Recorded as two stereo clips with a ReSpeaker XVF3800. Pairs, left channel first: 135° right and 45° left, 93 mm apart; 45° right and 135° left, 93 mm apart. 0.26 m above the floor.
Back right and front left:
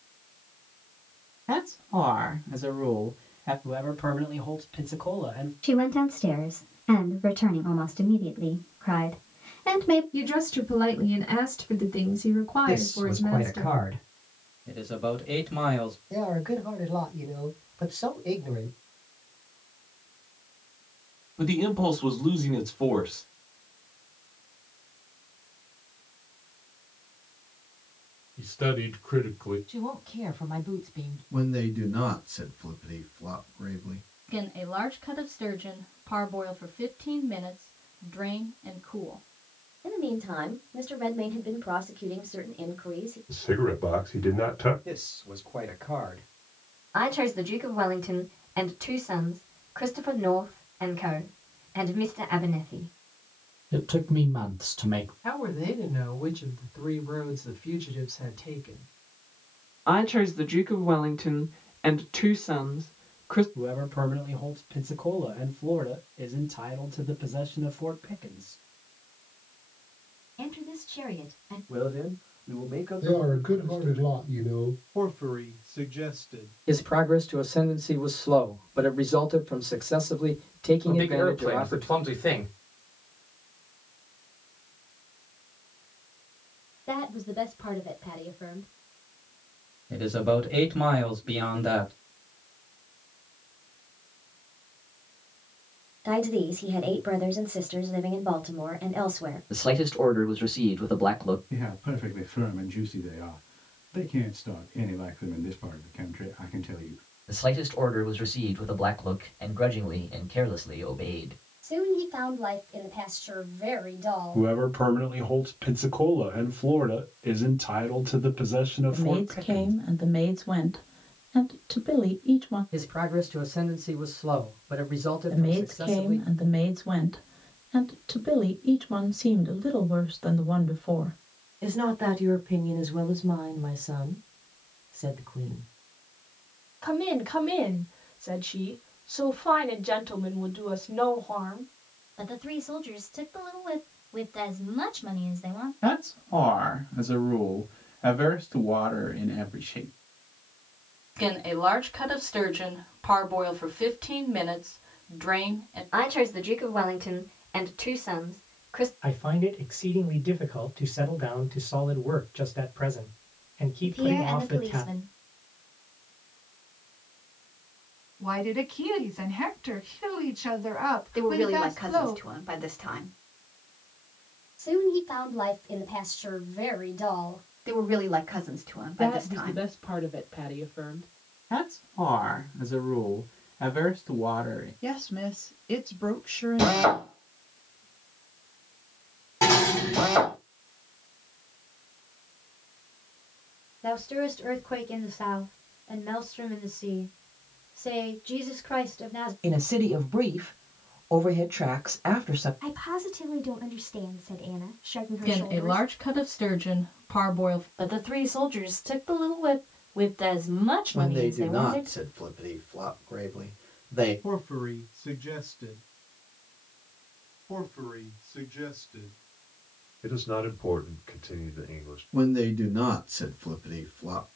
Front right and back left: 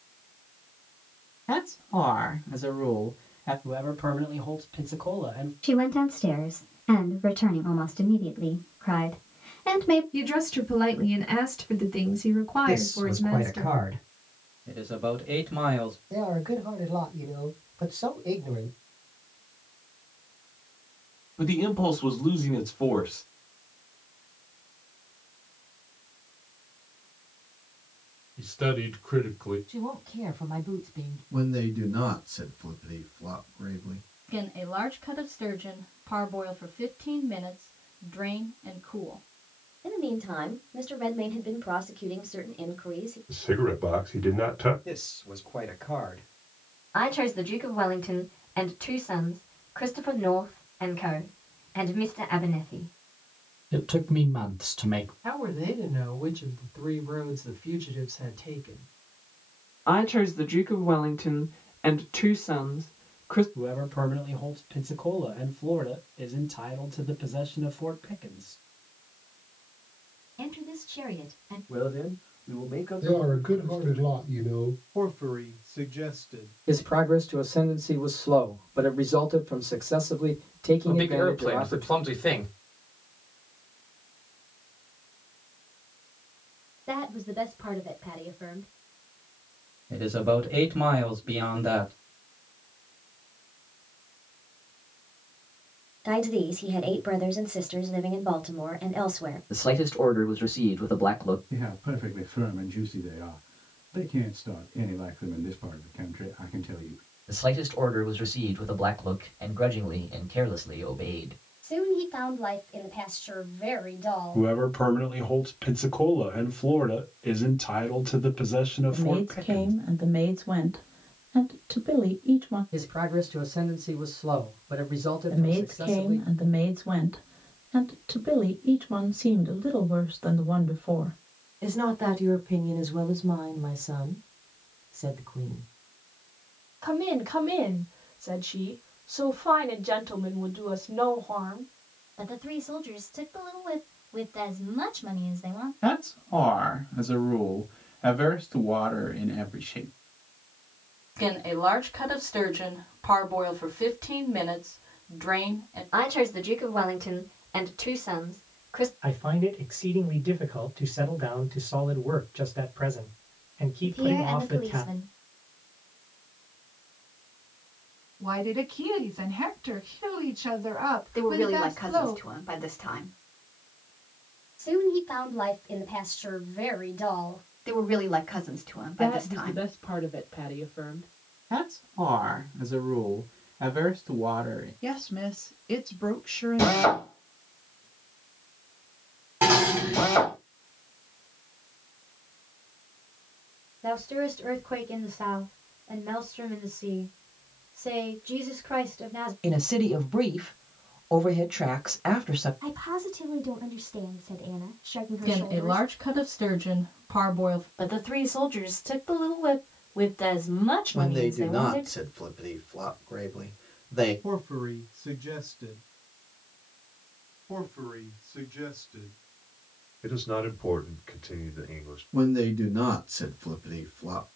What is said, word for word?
Cats are, as a rule, at whoever permanently holds Pensacola, and she went downstairs, and, returning almost immediately, cried, "Aunt Mabel." He addressed her politely and asked for the things he required this for his master. This was quite a card. It is about eight miles. They are a good-hearted lot, you know, but so ignorant. But the impulse was losing its force. He studied critically. She won't care for my boots being... When they do not, said Flippity Flop gravely. Skin a large cut of sturgeon, parboil for fifteen minutes, drain, and cool. In the meantime, Mister Redmayne had been prosecuting certain inquiries. The cigarette box he did not touch. This was quite a card. I chose the Duke of Wellington and two sons, Christopher North and Co., and Mister Abernethy. It took me months to make... How were they to know which of the three roads the fugitives had taken? I chose the Duke of Wellington and two sons, Chris... Whoever permanently holds Pensacola and Florida is entitled to the possession of Fort Pickens. Enter this chariot and... Well then, we will make up... They are a good-hearted lot, you know. Porphyry suggested. His progress to ascendancy was slow, but it resulted from successively taking advantage of... A big airplane is a clumsy thing. That was the best part of it, Patty affirmed. It is about eight miles beyond that. Besides these, he had eight brothers and sisters living in Baltimore and elsewhere. The slightest order was received with a black look. See how perfectly firm and juicy they are. They can't start any like them in this part of the country, I can tell you. The slightest order was received with a black look, and grudgingly and carelessly obeyed. Soon he found life in the pasture very dull. Whoever permanently holds Pensacola and Florida is entitled to the possession of Fort Pickens. The maids came and the maids went, and to Billy each one... His progress to ascendancy was slow, but it resulted from successively... The maids came and the maids went, and to Billy each one seemed a little worse than the one before. Is not that your opinion as well as mine, my son? Said the Queen. Come in, come in, said she. So fine a gentleman would do us no harm. But the three soldiers took the little whip with as much money as they want. Cats are, as a rule, averse to water in every shape. Skin a large cut of sturgeon, parboil for fifteen minutes, drain, and... I chose the Duke of Wellington and two sons, Chris... I find it exceedingly difficult to settle down to solid work just at present, and keep Pierre putting off the, the task. Why did Achilles and Hector kill each other up? They were really like cousins flow? to him by this time. Soon he found life in the pasture very dull. They were really like cousins to him by that this time. That was the best part of it, Patty affirmed. Cats are, as a rule, averse to water. Yes, miss. It's broke sure enough. Thou stirrest earthquake in the south, and maelstrom in the sea. Say, Jesus Christ of Nazareth. In a city of brief, overhead tracks after some... I positively don't understand, said Anna, shrugging her shoulders. A large cut of sturgeon, parboiled. But the three soldiers took the little whip with as much money as they wanted. When they do not, said Flippity Flop gravely, they... Porphyry suggested. Porphyry suggested. It is not important, continued the English. When they do not, said Flippity Flop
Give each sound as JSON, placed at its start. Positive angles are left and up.
{"t": 1.5, "sound": "a man speaking", "azimuth_deg": 0, "distance_m": 1.5}
{"t": 3.6, "sound": "a man speaking", "azimuth_deg": 150, "distance_m": 1.9}
{"t": 5.6, "sound": "a woman speaking", "azimuth_deg": -90, "distance_m": 1.0}
{"t": 10.1, "sound": "a woman speaking", "azimuth_deg": -135, "distance_m": 1.6}
{"t": 12.7, "sound": "a man speaking", "azimuth_deg": 160, "distance_m": 2.0}
{"t": 14.7, "sound": "a man speaking", "azimuth_deg": 140, "distance_m": 0.9}
{"t": 16.1, "sound": "a man speaking", "azimuth_deg": 130, "distance_m": 1.9}
{"t": 21.4, "sound": "a man speaking", "azimuth_deg": -75, "distance_m": 1.4}
{"t": 28.4, "sound": "a man speaking", "azimuth_deg": -155, "distance_m": 1.4}
{"t": 29.7, "sound": "a woman speaking", "azimuth_deg": 140, "distance_m": 2.0}
{"t": 31.3, "sound": "a man speaking", "azimuth_deg": 110, "distance_m": 2.0}
{"t": 34.3, "sound": "a woman speaking", "azimuth_deg": 95, "distance_m": 1.7}
{"t": 39.8, "sound": "a woman speaking", "azimuth_deg": 75, "distance_m": 1.0}
{"t": 43.3, "sound": "a man speaking", "azimuth_deg": -165, "distance_m": 1.2}
{"t": 44.9, "sound": "a man speaking", "azimuth_deg": 20, "distance_m": 1.4}
{"t": 46.9, "sound": "a woman speaking", "azimuth_deg": 15, "distance_m": 1.4}
{"t": 53.7, "sound": "a man speaking", "azimuth_deg": 65, "distance_m": 1.0}
{"t": 55.2, "sound": "a woman speaking", "azimuth_deg": 165, "distance_m": 1.9}
{"t": 59.9, "sound": "a woman speaking", "azimuth_deg": -65, "distance_m": 1.0}
{"t": 63.5, "sound": "a man speaking", "azimuth_deg": 50, "distance_m": 1.3}
{"t": 70.4, "sound": "a woman speaking", "azimuth_deg": 170, "distance_m": 2.0}
{"t": 71.7, "sound": "a man speaking", "azimuth_deg": -5, "distance_m": 1.0}
{"t": 73.0, "sound": "a man speaking", "azimuth_deg": -170, "distance_m": 1.6}
{"t": 75.0, "sound": "a man speaking", "azimuth_deg": 105, "distance_m": 1.6}
{"t": 76.7, "sound": "a man speaking", "azimuth_deg": 145, "distance_m": 1.6}
{"t": 80.9, "sound": "a man speaking", "azimuth_deg": -100, "distance_m": 1.4}
{"t": 86.9, "sound": "a woman speaking", "azimuth_deg": 180, "distance_m": 1.4}
{"t": 89.9, "sound": "a man speaking", "azimuth_deg": 115, "distance_m": 1.0}
{"t": 96.0, "sound": "a woman speaking", "azimuth_deg": 75, "distance_m": 0.9}
{"t": 99.5, "sound": "a man speaking", "azimuth_deg": -60, "distance_m": 1.0}
{"t": 101.5, "sound": "a man speaking", "azimuth_deg": 130, "distance_m": 1.7}
{"t": 107.3, "sound": "a man speaking", "azimuth_deg": 165, "distance_m": 2.0}
{"t": 111.6, "sound": "a woman speaking", "azimuth_deg": 15, "distance_m": 1.4}
{"t": 114.3, "sound": "a man speaking", "azimuth_deg": 20, "distance_m": 1.0}
{"t": 118.9, "sound": "a woman speaking", "azimuth_deg": 140, "distance_m": 1.0}
{"t": 122.7, "sound": "a man speaking", "azimuth_deg": 120, "distance_m": 1.7}
{"t": 125.3, "sound": "a woman speaking", "azimuth_deg": 130, "distance_m": 1.1}
{"t": 131.6, "sound": "a woman speaking", "azimuth_deg": 95, "distance_m": 1.0}
{"t": 136.8, "sound": "a woman speaking", "azimuth_deg": 155, "distance_m": 1.5}
{"t": 142.2, "sound": "a woman speaking", "azimuth_deg": 130, "distance_m": 1.3}
{"t": 145.8, "sound": "a man speaking", "azimuth_deg": -105, "distance_m": 1.1}
{"t": 151.2, "sound": "a woman speaking", "azimuth_deg": 115, "distance_m": 1.9}
{"t": 155.9, "sound": "a woman speaking", "azimuth_deg": 110, "distance_m": 1.7}
{"t": 159.0, "sound": "a man speaking", "azimuth_deg": 175, "distance_m": 1.2}
{"t": 163.8, "sound": "a woman speaking", "azimuth_deg": 125, "distance_m": 1.6}
{"t": 168.2, "sound": "a woman speaking", "azimuth_deg": 130, "distance_m": 1.8}
{"t": 171.2, "sound": "a woman speaking", "azimuth_deg": -20, "distance_m": 1.5}
{"t": 174.6, "sound": "a woman speaking", "azimuth_deg": -100, "distance_m": 1.4}
{"t": 177.7, "sound": "a woman speaking", "azimuth_deg": 20, "distance_m": 1.4}
{"t": 179.0, "sound": "a woman speaking", "azimuth_deg": -60, "distance_m": 1.0}
{"t": 181.5, "sound": "a man speaking", "azimuth_deg": 160, "distance_m": 1.9}
{"t": 184.8, "sound": "a woman speaking", "azimuth_deg": -110, "distance_m": 0.9}
{"t": 186.6, "sound": "a drill", "azimuth_deg": -30, "distance_m": 1.4}
{"t": 189.4, "sound": "dishes clattering", "azimuth_deg": -175, "distance_m": 1.1}
{"t": 193.8, "sound": "a woman speaking", "azimuth_deg": 170, "distance_m": 1.5}
{"t": 199.4, "sound": "a woman speaking", "azimuth_deg": 60, "distance_m": 1.2}
{"t": 202.6, "sound": "a woman speaking", "azimuth_deg": 115, "distance_m": 2.0}
{"t": 205.2, "sound": "a woman speaking", "azimuth_deg": 170, "distance_m": 1.9}
{"t": 207.8, "sound": "a woman speaking", "azimuth_deg": -5, "distance_m": 1.1}
{"t": 210.9, "sound": "a man speaking", "azimuth_deg": 50, "distance_m": 1.1}
{"t": 214.2, "sound": "a man speaking", "azimuth_deg": 165, "distance_m": 2.0}
{"t": 217.5, "sound": "a man speaking", "azimuth_deg": 175, "distance_m": 2.0}
{"t": 220.0, "sound": "a man speaking", "azimuth_deg": -125, "distance_m": 1.3}
{"t": 222.1, "sound": "a man speaking", "azimuth_deg": 100, "distance_m": 1.7}